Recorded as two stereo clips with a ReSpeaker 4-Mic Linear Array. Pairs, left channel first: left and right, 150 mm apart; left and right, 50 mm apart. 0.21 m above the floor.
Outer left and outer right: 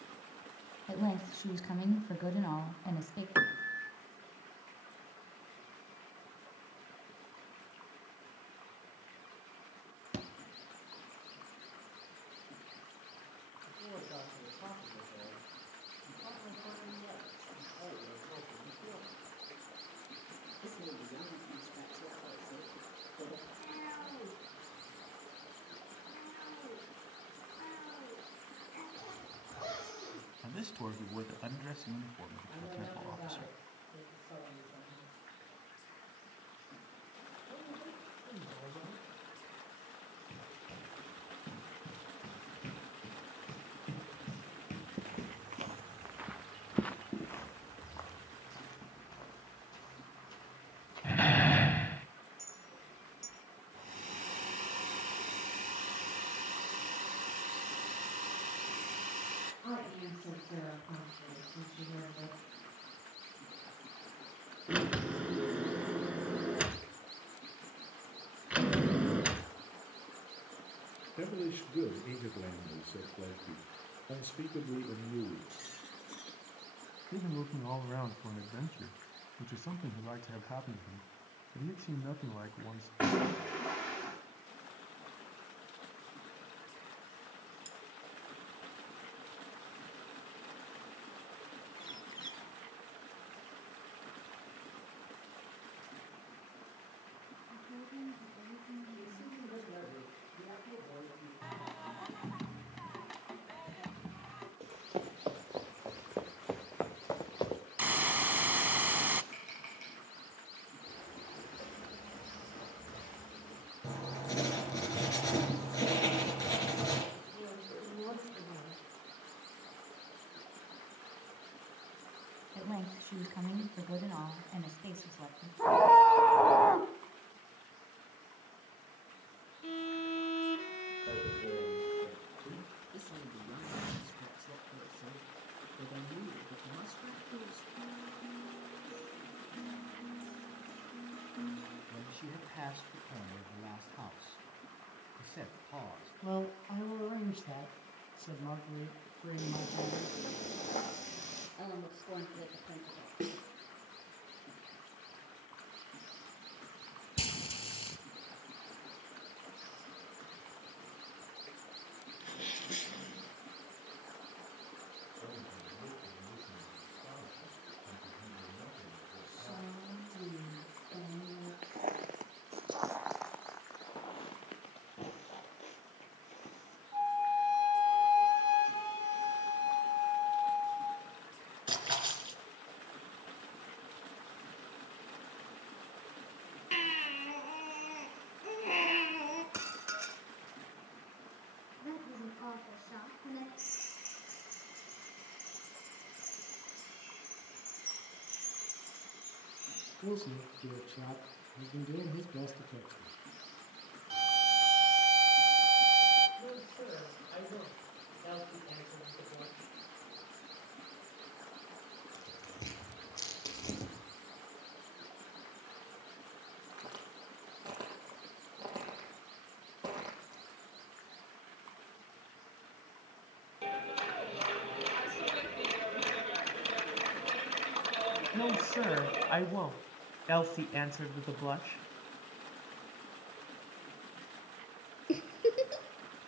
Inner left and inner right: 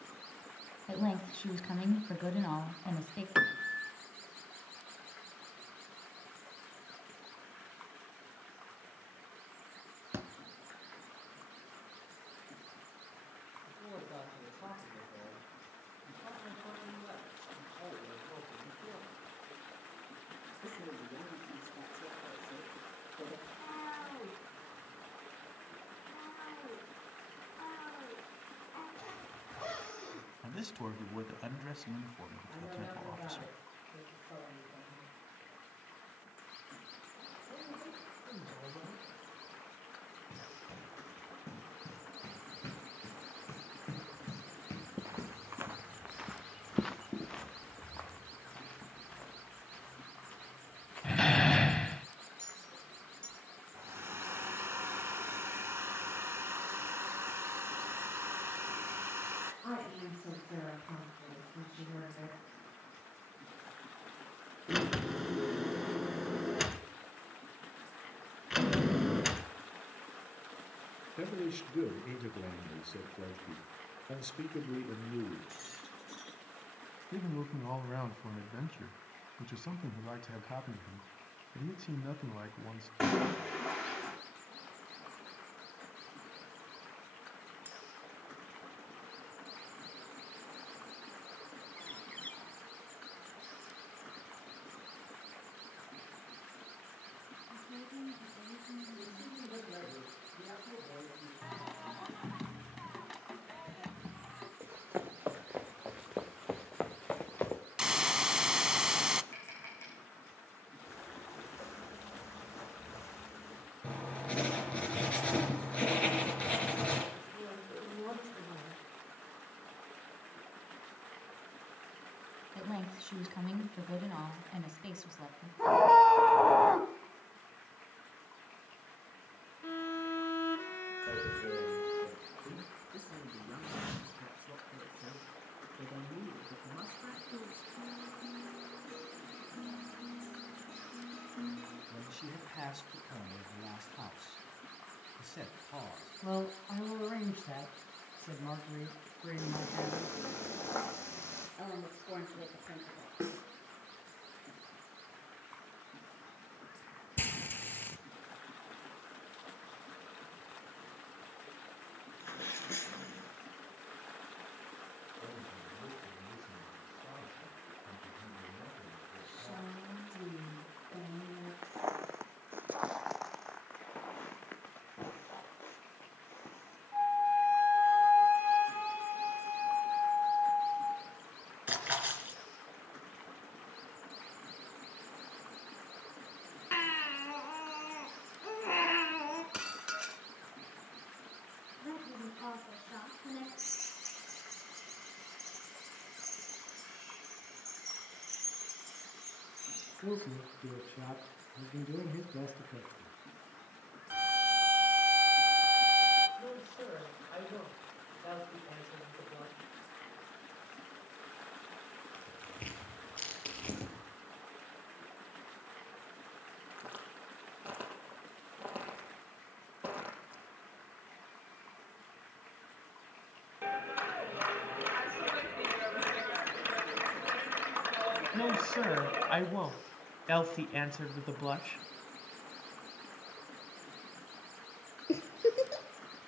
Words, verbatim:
At length she was coming for good and all, and escaped. This dwarf wore the undress uniform of a continental officer. Said Sarah promptly when she heard of it. Devilish good, ain't it, Langley? Said Fledgeby, unspeakably amused. They've been looking all around for an adventure, which is something he'd like to have happen to him, but he had seen nothing like one. Told him of everything he was sitting in this bedroom. We have to avoid you. His hands were enormously large. At length she was coming for good and all, and a space was left him. This made the young muskrats look very silly, for they knew that the muskrat ghost. When she had passed the corner of the last house, Cosette paused. Well, I will arrange that, said Marguerite, grinning my cabin. Ellen looked scornfully at the principal. Everybody looked and listened with astonishment, comprehending nothing of what passed. So you bang that. That was an awful shock when I... Wilson, the old chap, has been doing his best to coax me. No, sir, I won't, Elsie answered with a blush. No, sir, I won't, Elsie answered with a blush.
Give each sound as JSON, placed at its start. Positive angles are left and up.
{"t": 0.9, "sound": "a woman speaking", "side_deg": 25, "distance_m": 1.1}
{"t": 3.4, "sound": "a piano", "side_deg": -15, "distance_m": 0.5}
{"t": 10.1, "sound": "a thud", "side_deg": -65, "distance_m": 1.2}
{"t": 13.7, "sound": "a man speaking", "side_deg": 15, "distance_m": 6.5}
{"t": 20.6, "sound": "a woman speaking", "side_deg": 50, "distance_m": 5.5}
{"t": 23.4, "sound": "a cat meowing", "side_deg": 90, "distance_m": 3.5}
{"t": 29.0, "sound": "a zipper", "side_deg": 30, "distance_m": 7.0}
{"t": 30.4, "sound": "a man speaking", "side_deg": -10, "distance_m": 1.1}
{"t": 32.5, "sound": "a woman speaking", "side_deg": 35, "distance_m": 8.0}
{"t": 37.5, "sound": "a man speaking", "side_deg": 15, "distance_m": 6.0}
{"t": 40.3, "sound": "running footsteps", "side_deg": 75, "distance_m": 7.0}
{"t": 45.0, "sound": "footsteps", "side_deg": -75, "distance_m": 0.8}
{"t": 51.0, "sound": "a door slam", "side_deg": 15, "distance_m": 0.7}
{"t": 52.4, "sound": "a clink", "side_deg": 25, "distance_m": 2.0}
{"t": 53.7, "sound": "a hair dryer", "side_deg": -60, "distance_m": 1.1}
{"t": 59.6, "sound": "a woman speaking", "side_deg": 35, "distance_m": 8.0}
{"t": 64.7, "sound": "a sliding door", "side_deg": -10, "distance_m": 0.9}
{"t": 71.2, "sound": "a man speaking", "side_deg": 15, "distance_m": 2.5}
{"t": 75.5, "sound": "a rattle", "side_deg": -5, "distance_m": 3.0}
{"t": 77.1, "sound": "a man speaking", "side_deg": 20, "distance_m": 1.0}
{"t": 83.0, "sound": "a splash", "side_deg": 10, "distance_m": 7.5}
{"t": 87.7, "sound": "cutlery clinking", "side_deg": -40, "distance_m": 1.9}
{"t": 91.8, "sound": "a bird", "side_deg": 30, "distance_m": 1.1}
{"t": 97.5, "sound": "a woman speaking", "side_deg": -10, "distance_m": 2.0}
{"t": 98.9, "sound": "a man speaking", "side_deg": 40, "distance_m": 9.5}
{"t": 101.4, "sound": "singing", "side_deg": 0, "distance_m": 0.9}
{"t": 104.6, "sound": "running footsteps", "side_deg": -50, "distance_m": 2.0}
{"t": 107.8, "sound": "a hiss", "side_deg": -15, "distance_m": 0.6}
{"t": 109.3, "sound": "tapping", "side_deg": 55, "distance_m": 6.5}
{"t": 110.8, "sound": "breathing", "side_deg": 70, "distance_m": 5.0}
{"t": 113.8, "sound": "writing", "side_deg": 25, "distance_m": 4.5}
{"t": 117.1, "sound": "a woman speaking", "side_deg": 35, "distance_m": 6.5}
{"t": 122.5, "sound": "a woman speaking", "side_deg": -15, "distance_m": 1.7}
{"t": 125.6, "sound": "a scream", "side_deg": 10, "distance_m": 1.5}
{"t": 129.6, "sound": "a violin", "side_deg": 60, "distance_m": 0.9}
{"t": 131.1, "sound": "tearing paper", "side_deg": 20, "distance_m": 7.5}
{"t": 132.9, "sound": "a woman speaking", "side_deg": -35, "distance_m": 2.5}
{"t": 137.8, "sound": "a guitar", "side_deg": 15, "distance_m": 7.5}
{"t": 141.9, "sound": "a man speaking", "side_deg": -10, "distance_m": 1.7}
{"t": 146.2, "sound": "a man speaking", "side_deg": 40, "distance_m": 2.0}
{"t": 149.4, "sound": "frying", "side_deg": 60, "distance_m": 2.5}
{"t": 151.6, "sound": "a woman speaking", "side_deg": 30, "distance_m": 4.5}
{"t": 153.2, "sound": "a snare drum", "side_deg": -70, "distance_m": 2.5}
{"t": 157.2, "sound": "frying", "side_deg": 40, "distance_m": 0.8}
{"t": 162.2, "sound": "a sneeze", "side_deg": 65, "distance_m": 2.0}
{"t": 165.2, "sound": "a man speaking", "side_deg": 10, "distance_m": 9.5}
{"t": 169.2, "sound": "a woman speaking", "side_deg": 25, "distance_m": 7.0}
{"t": 171.6, "sound": "footsteps", "side_deg": -80, "distance_m": 1.3}
{"t": 176.9, "sound": "a flute", "side_deg": -40, "distance_m": 5.0}
{"t": 181.7, "sound": "a splash", "side_deg": -35, "distance_m": 2.5}
{"t": 186.7, "sound": "a baby crying", "side_deg": 60, "distance_m": 1.6}
{"t": 189.5, "sound": "dishes clattering", "side_deg": -20, "distance_m": 1.4}
{"t": 191.8, "sound": "a woman speaking", "side_deg": 25, "distance_m": 2.5}
{"t": 193.6, "sound": "a drill", "side_deg": 10, "distance_m": 9.5}
{"t": 200.0, "sound": "a man speaking", "side_deg": 40, "distance_m": 1.7}
{"t": 204.1, "sound": "a violin", "side_deg": -45, "distance_m": 0.6}
{"t": 206.4, "sound": "a woman speaking", "side_deg": 75, "distance_m": 6.5}
{"t": 212.1, "sound": "tearing paper", "side_deg": 25, "distance_m": 3.5}
{"t": 216.7, "sound": "a crack", "side_deg": -30, "distance_m": 4.5}
{"t": 223.6, "sound": "a clap", "side_deg": -45, "distance_m": 5.5}
{"t": 228.3, "sound": "a woman speaking", "side_deg": 20, "distance_m": 1.0}
{"t": 235.1, "sound": "a giggle", "side_deg": 70, "distance_m": 1.0}